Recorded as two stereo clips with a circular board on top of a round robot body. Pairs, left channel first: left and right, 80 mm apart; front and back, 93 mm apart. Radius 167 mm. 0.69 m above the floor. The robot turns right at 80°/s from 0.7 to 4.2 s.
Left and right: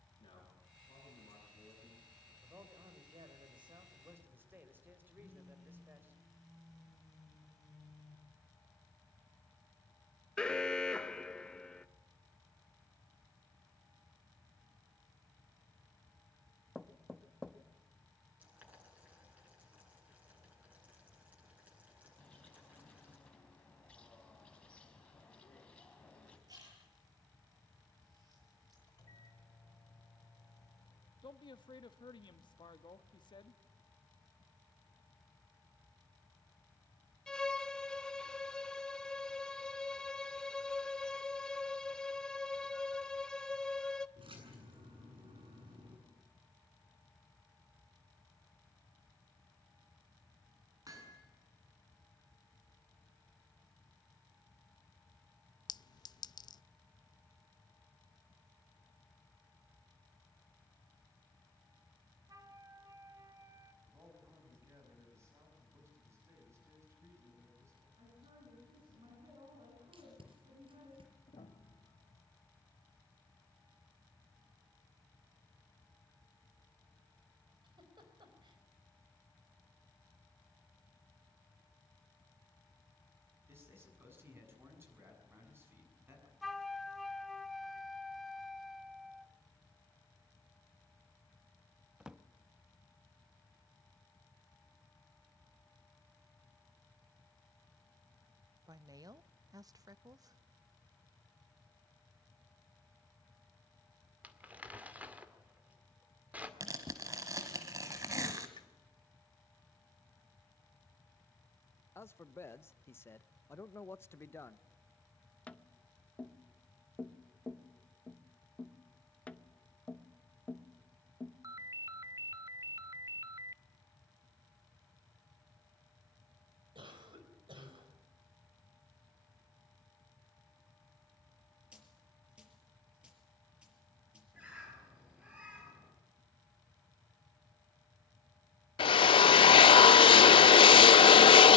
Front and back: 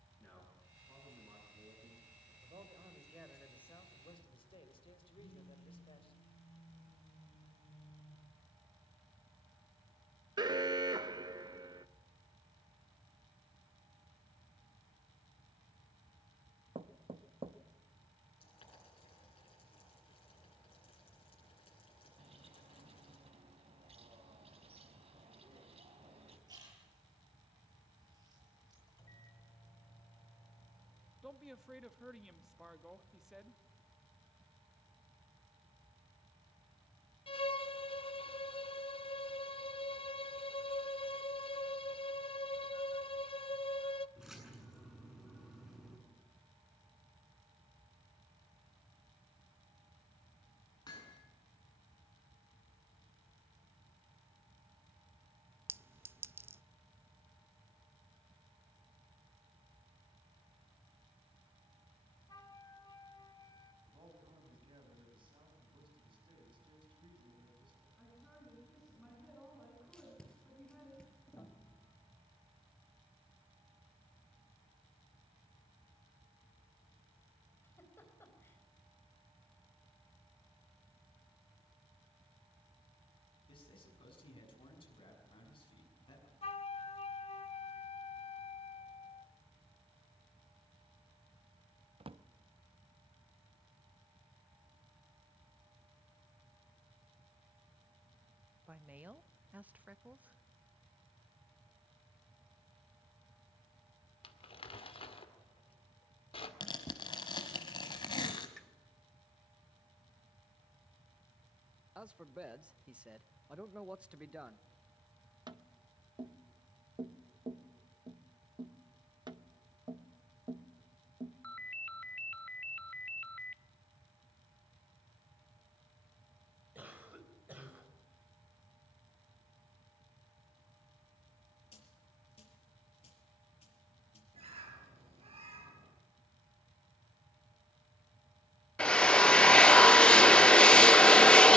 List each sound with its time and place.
0.2 s a man speaking: 75° left, 9.5 m; by 2.3 s 155° right, 9.5 m
2.4 s a man speaking: 165° right, 3.5 m; by 6.1 s 25° right, 3.5 m
5.1 s a phone buzzing: 5° right, 8 m
10.4 s an alarm: 165° left, 1.0 m
16.8 s knocking: straight behind, 0.9 m
18.4 s boiling: 20° right, 10 m
22.2 s a bird: 170° left, 2.5 m
26.5 s a splash: 130° right, 10 m
28.9 s a microwave: 50° left, 4.5 m
31.2 s a man speaking: 95° left, 1.8 m
37.3 s a violin: 10° left, 1.1 m
44.2 s a splash: 95° right, 8 m
50.9 s hammering: 45° right, 6 m
55.7 s a clink: 115° left, 0.5 m
62.3 s a flute: 45° right, 2 m
63.8 s a man speaking: 145° right, 7.5 m
68.0 s a woman speaking: 95° right, 9.5 m
69.9 s tape being pulled: 80° right, 5 m
71.3 s a piano: 65° left, 0.7 m
77.6 s a giggle: 65° right, 5 m
83.5 s a man speaking: 30° right, 6.5 m
86.4 s a flute: straight ahead, 0.7 m
92.0 s a drawer: 170° right, 0.8 m
98.7 s a woman speaking: 110° right, 0.9 m
104.2 s crumpling: 15° right, 2 m
106.6 s tearing paper: 40° right, 0.8 m
108.6 s a pop: 85° left, 1.7 m
112.0 s a man speaking: 115° left, 0.9 m
115.5 s tapping: 160° left, 1.2 m
121.4 s a ringtone: 70° right, 0.6 m
126.8 s a cough: 105° right, 5 m
131.7 s a dropped coin: 10° right, 5.5 m
134.3 s a bird: 165° right, 6 m
138.8 s a drill: 80° left, 0.5 m